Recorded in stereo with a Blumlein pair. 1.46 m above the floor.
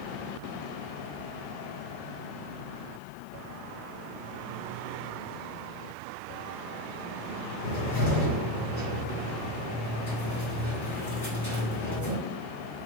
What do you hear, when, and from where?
7.6 s a cupboard door: 50° left, 1.6 m